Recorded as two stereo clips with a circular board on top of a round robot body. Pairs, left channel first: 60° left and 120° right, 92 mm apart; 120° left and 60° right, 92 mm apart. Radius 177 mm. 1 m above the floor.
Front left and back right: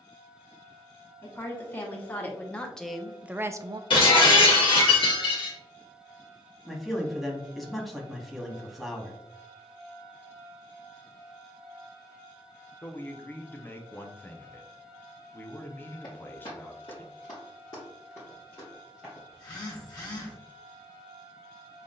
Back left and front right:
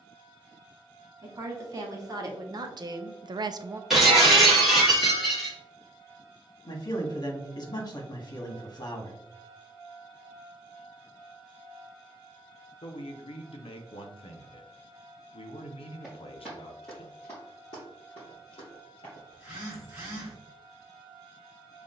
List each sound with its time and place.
1.2 s a woman speaking: 10° right, 1.6 m; by 3.8 s 110° right, 0.5 m
3.9 s breaking glass: 25° left, 1.2 m
6.7 s a man speaking: 150° left, 1.2 m
12.8 s a man speaking: 125° left, 0.6 m
16.0 s running footsteps: 20° left, 1.3 m; by 19.2 s 150° left, 1.3 m
19.3 s a phone buzzing: 10° left, 1.3 m